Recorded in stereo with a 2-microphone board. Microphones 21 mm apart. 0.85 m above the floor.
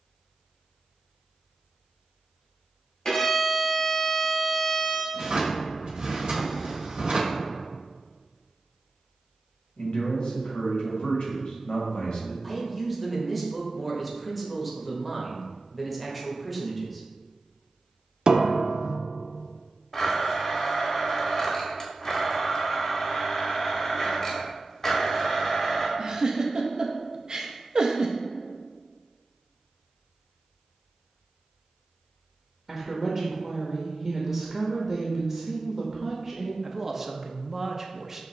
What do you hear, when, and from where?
3.0 s a violin: 40° left (ahead or behind), 2 m
5.1 s a drawer: 50° right (ahead or behind), 1.6 m
9.8 s a man speaking: 60° left (ahead or behind), 1.5 m
12.4 s a man speaking: centre (ahead or behind), 1.0 m
18.3 s a piano: 45° right (ahead or behind), 0.6 m
19.9 s a blender: 30° left (ahead or behind), 1.1 m
26.0 s a giggle: 45° right (ahead or behind), 0.6 m
32.7 s a woman speaking: 5° right (ahead or behind), 0.8 m
36.6 s a man speaking: 20° right (ahead or behind), 0.6 m